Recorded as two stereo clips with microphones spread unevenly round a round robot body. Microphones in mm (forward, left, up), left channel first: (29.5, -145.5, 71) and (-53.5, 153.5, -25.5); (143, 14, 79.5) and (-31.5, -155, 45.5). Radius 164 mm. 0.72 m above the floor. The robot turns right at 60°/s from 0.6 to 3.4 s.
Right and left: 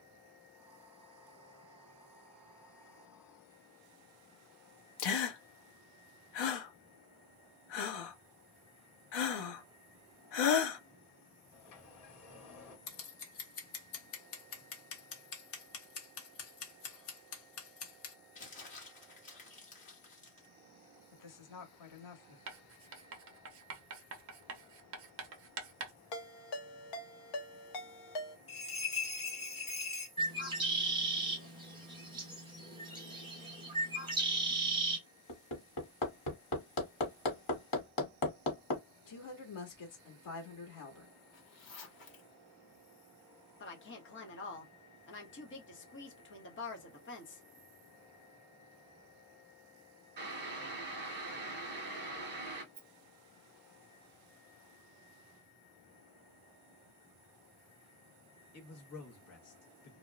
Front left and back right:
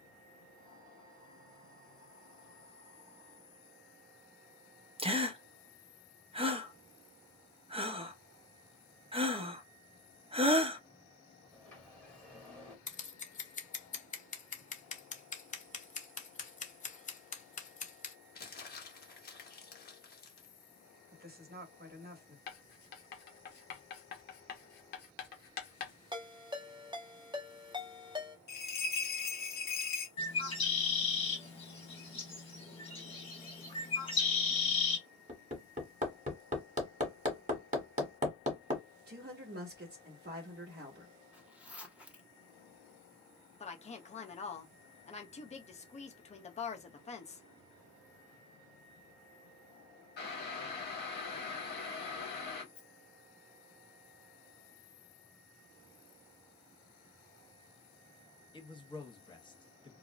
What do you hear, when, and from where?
5.0 s a gasp: 75° right, 0.7 m
11.5 s a sliding door: 50° right, 1.5 m
12.9 s scissors: 20° right, 0.9 m
18.4 s crumpling: straight ahead, 1.2 m
21.1 s a woman speaking: 105° right, 1.1 m
22.5 s writing: 95° left, 0.6 m
26.1 s a ringtone: 70° right, 0.9 m
28.5 s a bell: 10° left, 1.1 m
30.2 s a bird: 105° left, 1.2 m
35.3 s hammering: 80° right, 1.4 m
39.1 s a woman speaking: 105° right, 0.9 m
41.3 s a zipper: 60° right, 1.1 m
43.6 s a woman speaking: 15° right, 1.0 m
50.2 s boiling: 90° left, 1.2 m
52.7 s a rattle: 60° left, 0.6 m
58.5 s a man speaking: 30° right, 1.3 m